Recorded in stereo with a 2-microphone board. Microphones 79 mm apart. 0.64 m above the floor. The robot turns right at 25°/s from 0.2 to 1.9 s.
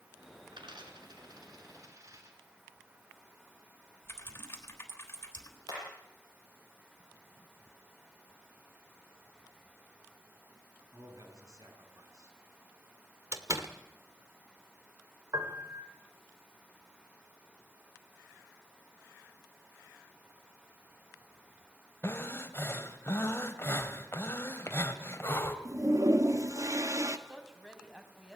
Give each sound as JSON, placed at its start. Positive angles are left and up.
{"t": 0.5, "sound": "a dropped coin", "side_deg": -75, "distance_m": 4.5}
{"t": 4.0, "sound": "typing on a keyboard", "side_deg": 30, "distance_m": 3.5}
{"t": 5.7, "sound": "hammering", "side_deg": -50, "distance_m": 9.5}
{"t": 10.9, "sound": "a man speaking", "side_deg": -45, "distance_m": 6.5}
{"t": 13.3, "sound": "a door slam", "side_deg": -40, "distance_m": 1.6}
{"t": 15.3, "sound": "a piano", "side_deg": -50, "distance_m": 2.5}
{"t": 22.0, "sound": "breathing", "side_deg": 30, "distance_m": 1.8}
{"t": 25.6, "sound": "a toilet flushing", "side_deg": -45, "distance_m": 1.4}
{"t": 27.3, "sound": "a woman speaking", "side_deg": -5, "distance_m": 4.0}